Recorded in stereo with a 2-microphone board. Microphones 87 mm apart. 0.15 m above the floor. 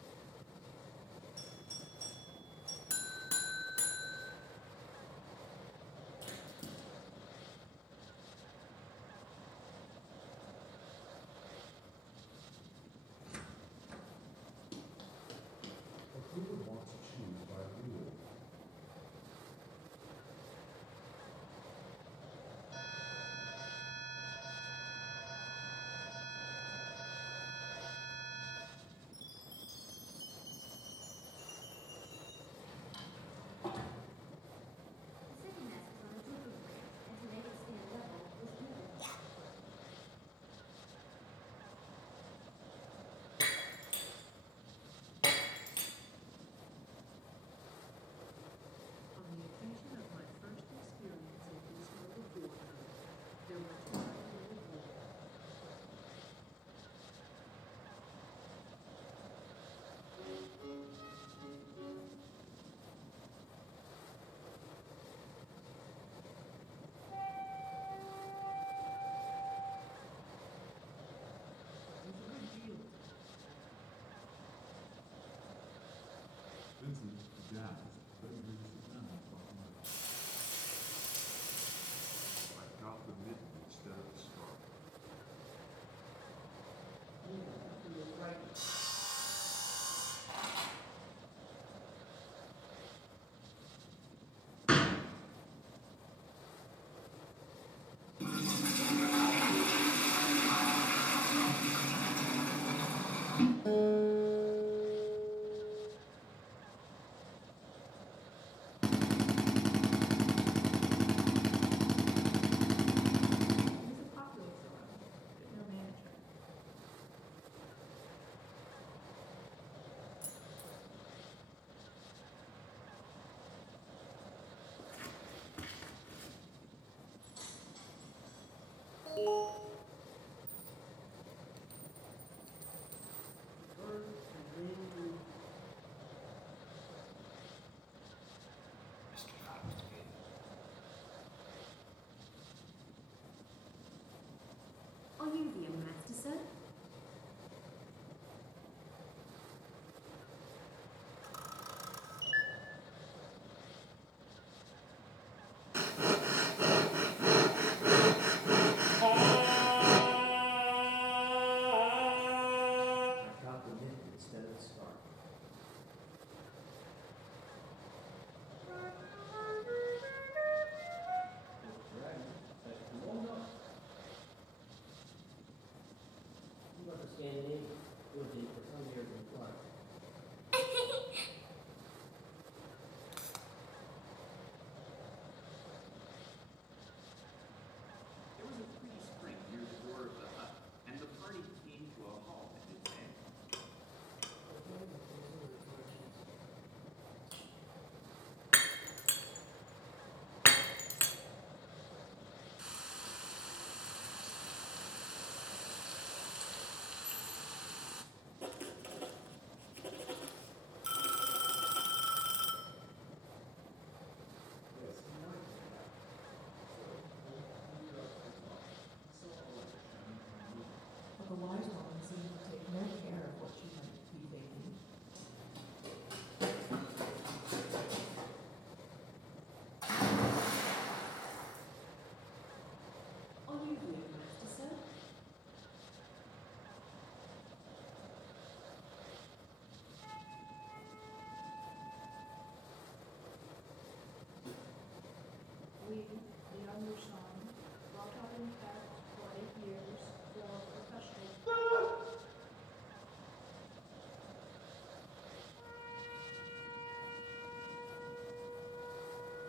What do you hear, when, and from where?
1.4 s a doorbell: 30° right (ahead or behind), 1.7 m
2.9 s a buzzer: 30° left (ahead or behind), 1.1 m
6.2 s a crack: 55° left (ahead or behind), 3 m
13.1 s a cupboard door: 15° right (ahead or behind), 0.8 m
14.7 s running footsteps: 85° left, 2.5 m; by 16.0 s 80° left, 2.5 m
16.1 s a man speaking: 30° left (ahead or behind), 3 m
22.7 s an alarm: 75° right (ahead or behind), 3.5 m
29.1 s a chime: 45° left (ahead or behind), 0.8 m
32.6 s a drawer: 75° left (ahead or behind), 3 m
35.3 s a woman speaking: 40° right (ahead or behind), 2.5 m
39.0 s a zipper: 60° left (ahead or behind), 0.6 m
43.4 s breaking glass: 55° left (ahead or behind), 2 m
49.2 s a woman speaking: 5° left (ahead or behind), 1.4 m
53.9 s a door slam: 60° left (ahead or behind), 1.8 m
60.2 s a violin: 70° right (ahead or behind), 3 m
67.1 s a flute: 70° left (ahead or behind), 1.0 m
72.0 s a woman speaking: 20° left (ahead or behind), 1.4 m
76.8 s a man speaking: 35° right (ahead or behind), 1.5 m
79.8 s frying: 85° left, 4 m
82.5 s a man speaking: 15° right (ahead or behind), 1.1 m
87.2 s a woman speaking: 55° right (ahead or behind), 2.5 m
88.5 s sawing: 60° left (ahead or behind), 5 m
90.3 s a pop: 80° right, 5 m
94.7 s a gunshot: 15° left (ahead or behind), 0.6 m
98.2 s a toilet flushing: 20° left (ahead or behind), 0.7 m
103.7 s a guitar: 65° left (ahead or behind), 3 m
108.8 s a drill: 10° left (ahead or behind), 0.9 m
113.8 s a woman speaking: 35° left (ahead or behind), 1.9 m
120.2 s keys jangling: 60° right (ahead or behind), 2 m
124.8 s scissors: 25° left (ahead or behind), 1.5 m
127.2 s keys jangling: 75° left (ahead or behind), 3.5 m
129.1 s an alarm: 25° left (ahead or behind), 0.9 m
130.5 s a dropped coin: 65° right (ahead or behind), 1.2 m
133.6 s a man speaking: 35° left (ahead or behind), 1.6 m
139.1 s whispering: 10° left (ahead or behind), 1.1 m
145.2 s a woman speaking: 25° left (ahead or behind), 1.5 m
151.2 s a camera shutter: 40° right (ahead or behind), 0.8 m
155.7 s breathing: 30° right (ahead or behind), 0.6 m
159.0 s singing: 75° right (ahead or behind), 2.5 m
163.2 s a man speaking: 55° right (ahead or behind), 2.5 m
168.7 s a flute: 45° right (ahead or behind), 1.1 m
171.6 s a man speaking: 70° right (ahead or behind), 2.5 m
176.8 s a man speaking: 55° left (ahead or behind), 2.5 m
180.5 s a giggle: 25° right (ahead or behind), 0.7 m
183.1 s a pop: 10° right (ahead or behind), 0.8 m
188.4 s a man speaking: 5° right (ahead or behind), 1.8 m
192.8 s ticking: 30° left (ahead or behind), 0.7 m
194.5 s keys jangling: 60° right (ahead or behind), 4 m
198.5 s breaking glass: 30° left (ahead or behind), 0.5 m
202.6 s frying: 10° right (ahead or behind), 0.6 m
207.0 s a dropped coin: 90° right, 4.5 m
208.4 s writing: 25° right (ahead or behind), 1.1 m
210.8 s a phone ringing: 10° right (ahead or behind), 0.7 m
214.7 s a man speaking: 45° right (ahead or behind), 2.5 m
221.2 s a woman speaking: 60° left (ahead or behind), 5 m
225.2 s running footsteps: 90° right, 5 m; by 228.3 s 60° right (ahead or behind), 4.5 m
229.8 s a splash: 55° left (ahead or behind), 4 m
233.5 s a woman speaking: 70° left (ahead or behind), 3 m
240.0 s a flute: 25° left (ahead or behind), 1.0 m
244.4 s a snare drum: 65° left (ahead or behind), 4 m
245.8 s a woman speaking: 20° right (ahead or behind), 2 m
251.5 s a shout: 65° left (ahead or behind), 4.5 m
255.6 s a trumpet: 65° left (ahead or behind), 2.5 m